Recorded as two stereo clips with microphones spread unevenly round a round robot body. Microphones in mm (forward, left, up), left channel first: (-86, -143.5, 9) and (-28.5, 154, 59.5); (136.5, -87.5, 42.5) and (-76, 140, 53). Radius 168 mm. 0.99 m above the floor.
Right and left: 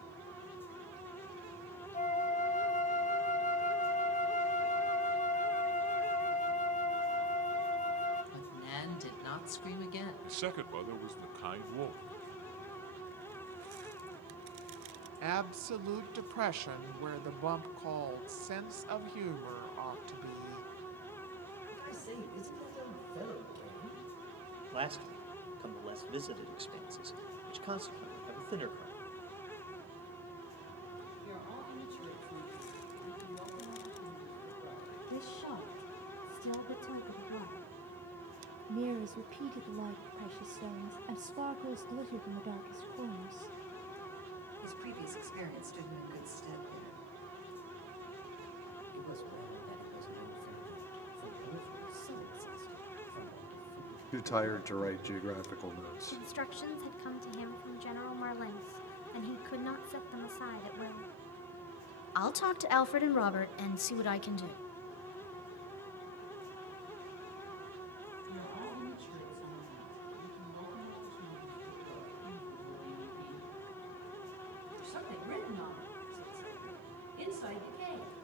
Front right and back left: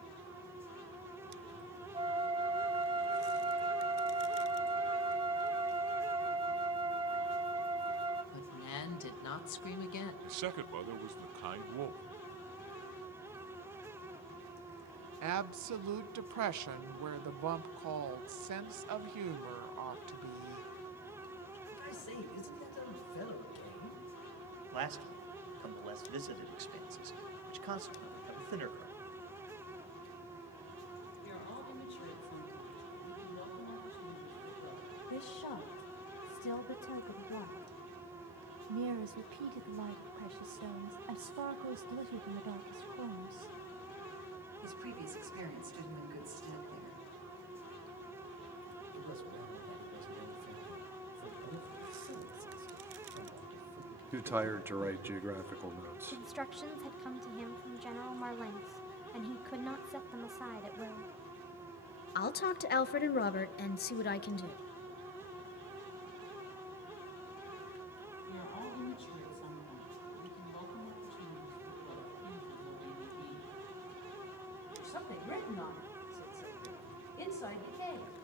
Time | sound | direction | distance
1.9 | a flute | 155° right | 0.6 m
8.3 | a woman speaking | 80° right | 1.0 m
10.2 | a man speaking | 110° left | 0.5 m
15.2 | a woman speaking | 110° left | 0.6 m
21.7 | a man speaking | straight ahead | 5 m
24.7 | a man speaking | 155° left | 1.2 m
31.2 | a woman speaking | straight ahead | 3.5 m
35.1 | a woman speaking | 65° right | 1.2 m
38.7 | a woman speaking | 150° left | 0.7 m
44.6 | a woman speaking | 90° left | 8 m
48.9 | a man speaking | 85° left | 5 m
54.1 | a man speaking | 150° right | 0.9 m
56.1 | a woman speaking | 135° right | 0.9 m
62.1 | a woman speaking | 105° right | 0.6 m
68.3 | a woman speaking | 25° left | 8 m
74.7 | a woman speaking | 35° left | 6.5 m